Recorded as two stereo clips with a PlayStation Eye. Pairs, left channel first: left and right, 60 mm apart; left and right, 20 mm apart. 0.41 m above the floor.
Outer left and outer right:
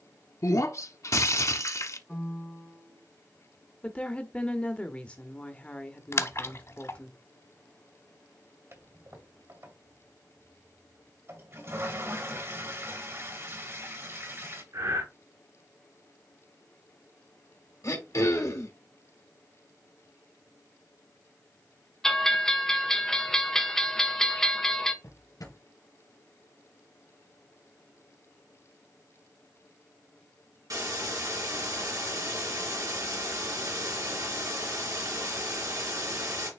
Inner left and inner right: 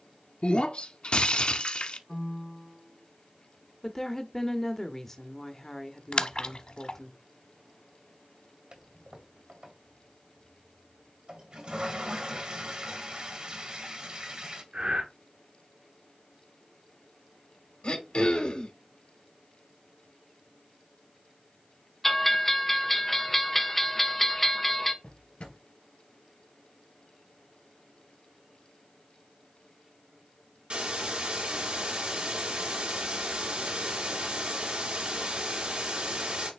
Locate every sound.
0.4 s breaking glass: 65° left (ahead or behind), 0.7 m
2.1 s a piano: 5° left (ahead or behind), 1.6 m
3.8 s a woman speaking: 20° left (ahead or behind), 0.8 m
6.1 s a splash: 55° left (ahead or behind), 0.7 m
8.7 s a toilet flushing: 50° right (ahead or behind), 2 m
14.7 s breathing: 65° right (ahead or behind), 1.1 m
17.8 s throat clearing: 60° left (ahead or behind), 1.8 m
22.0 s a bell: 5° left (ahead or behind), 1.1 m
25.0 s a drawer: 85° left, 2.5 m
30.7 s a hiss: 80° right, 3.5 m